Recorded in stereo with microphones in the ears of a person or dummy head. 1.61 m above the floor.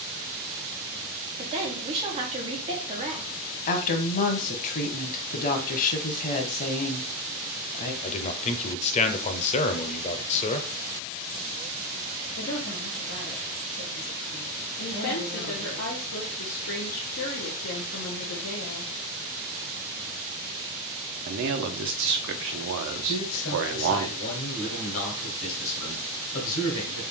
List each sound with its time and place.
1.4 s a woman speaking: 25° right (ahead or behind), 0.8 m
3.7 s a woman speaking: 45° left (ahead or behind), 0.8 m
8.0 s a man speaking: 35° left (ahead or behind), 0.5 m
12.4 s a woman speaking: 55° left (ahead or behind), 1.3 m
14.8 s a woman speaking: 55° left (ahead or behind), 0.9 m
21.3 s a man speaking: 55° right (ahead or behind), 0.6 m
23.1 s a man speaking: 75° left (ahead or behind), 1.4 m